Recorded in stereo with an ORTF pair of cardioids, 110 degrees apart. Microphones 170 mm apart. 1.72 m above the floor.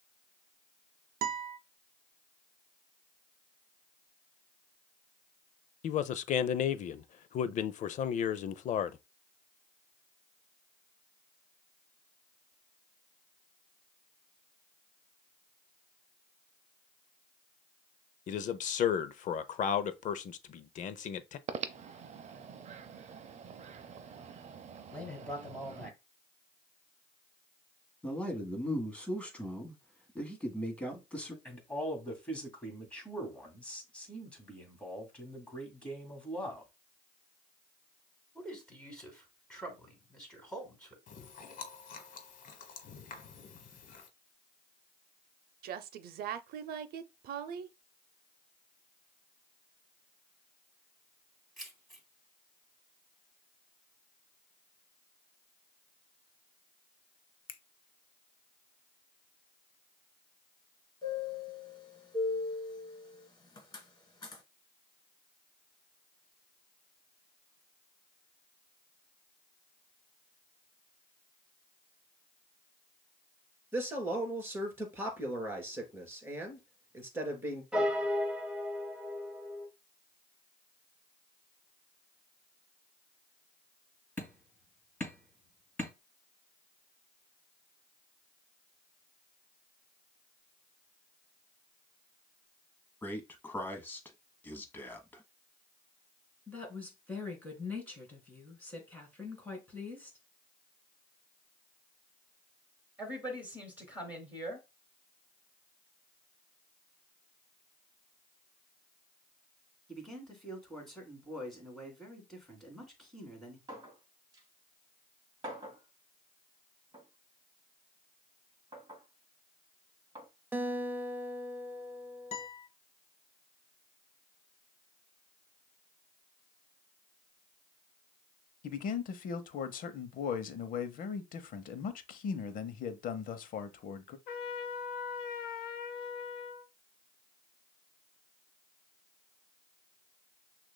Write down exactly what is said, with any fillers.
He was a Scandinavian who had been for some years in Florida. It is absurd for a crowd of persons to be dancing at ten. Lena had brought them all back. The light of the moon was so strong that he could make out the cir- And all of the physically mature ones seemed to be involved in the great game of love. What is the use of troubling Mister Holmes with? Just exactly like it, Polly? This alone will serve to popularize sickness, and, instead of being... Great Christ is dead. That was very good-natured of you, said Catherine, quite pleased. Everybody seems to come in here. He began to feel toward certain boys in a way very different and much keener than he... He began to feel toward certain boys in a way very different and much keener than he had done thus far toward...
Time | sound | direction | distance
1.2 | a guitar | 70° right | 0.6 m
5.8 | a man speaking | 50° left | 0.5 m
18.3 | a man speaking | 50° left | 0.7 m
21.5 | breathing | 45° right | 0.5 m
24.9 | a man speaking | 5° left | 3 m
28.0 | a man speaking | 10° left | 1.7 m
31.4 | a man speaking | 10° left | 2 m
38.4 | a man speaking | 5° left | 3 m
41.1 | chewing | 55° left | 1.2 m
45.6 | a woman speaking | 65° right | 0.6 m
51.6 | keys jangling | straight ahead | 3 m
57.5 | a finger snap | 35° left | 0.6 m
61.0 | a chime | 25° left | 1.9 m
73.7 | a man speaking | 15° right | 2.5 m
77.7 | a piano | 5° right | 1.8 m
84.2 | hammering | 10° left | 3.5 m
93.0 | a man speaking | 10° left | 1.3 m
96.5 | a woman speaking | 10° left | 2.5 m
103.0 | a woman speaking | 10° right | 3 m
109.9 | a man speaking | straight ahead | 3 m
113.7 | a clink | 25° right | 3 m
120.5 | a guitar | 10° right | 0.5 m
122.3 | a guitar | 40° left | 1.4 m
128.6 | a man speaking | 55° left | 0.9 m
134.3 | a trumpet | 65° left | 0.7 m